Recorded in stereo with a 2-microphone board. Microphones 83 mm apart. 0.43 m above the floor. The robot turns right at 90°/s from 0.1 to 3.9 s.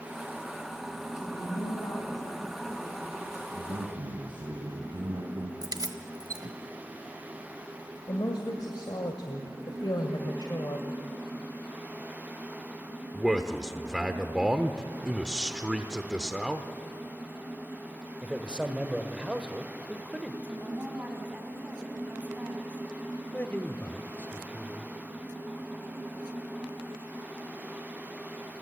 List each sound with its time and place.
1.1 s a woman speaking: 35° left, 4.5 m; by 3.4 s 120° right, 4.5 m
3.5 s a man speaking: 125° right, 3.5 m; by 5.5 s 90° right, 3.5 m
5.6 s keys jangling: 50° right (ahead or behind), 1.2 m
8.1 s a woman speaking: 60° left (ahead or behind), 1.7 m
13.1 s a man speaking: 10° right (ahead or behind), 0.8 m
18.2 s a man speaking: 10° right (ahead or behind), 1.5 m
20.4 s a woman speaking: 20° right (ahead or behind), 3.5 m
23.3 s a man speaking: 20° left (ahead or behind), 0.9 m